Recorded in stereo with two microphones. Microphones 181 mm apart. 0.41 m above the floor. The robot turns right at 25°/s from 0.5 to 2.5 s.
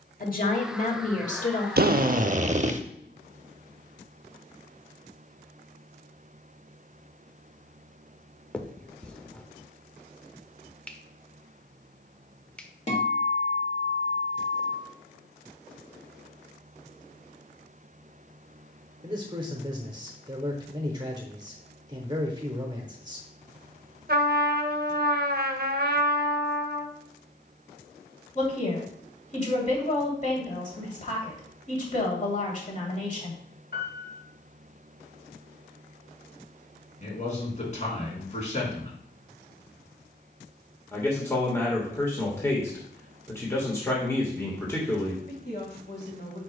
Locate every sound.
0.2 s a woman speaking: 50° left (ahead or behind), 1.2 m; by 1.7 s 40° left (ahead or behind), 1.2 m
1.8 s a drill: 60° right (ahead or behind), 0.5 m; by 2.8 s 40° right (ahead or behind), 0.5 m
8.5 s a finger snap: 5° left (ahead or behind), 0.6 m
12.9 s a guitar: 40° left (ahead or behind), 1.6 m
19.0 s a man speaking: 25° right (ahead or behind), 0.9 m
24.1 s a trumpet: 60° right (ahead or behind), 0.7 m
28.4 s a woman speaking: 45° left (ahead or behind), 2.5 m
33.7 s a piano: 60° left (ahead or behind), 2.5 m
37.0 s a man speaking: 40° left (ahead or behind), 3.5 m
40.9 s a man speaking: 15° left (ahead or behind), 1.2 m
45.3 s a woman speaking: 60° left (ahead or behind), 2 m